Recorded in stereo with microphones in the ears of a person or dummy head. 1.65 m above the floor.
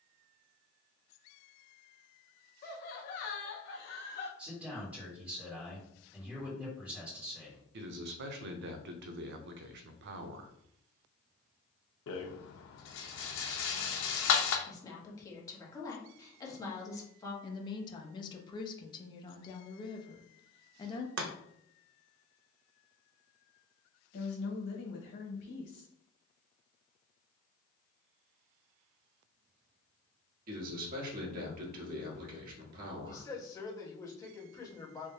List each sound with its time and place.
2.6 s laughter: 55° left (ahead or behind), 1.1 m
4.4 s a man speaking: 10° right (ahead or behind), 2 m
7.7 s a man speaking: 65° right (ahead or behind), 0.6 m
12.1 s a rattle: 80° left, 0.8 m
14.7 s a woman speaking: 20° left (ahead or behind), 1.4 m
17.4 s a woman speaking: 25° left (ahead or behind), 0.7 m
21.2 s chopping: 70° right (ahead or behind), 0.7 m
24.1 s a woman speaking: 65° left (ahead or behind), 1.4 m
30.5 s a man speaking: 55° right (ahead or behind), 1.6 m
33.1 s a man speaking: 20° left (ahead or behind), 0.8 m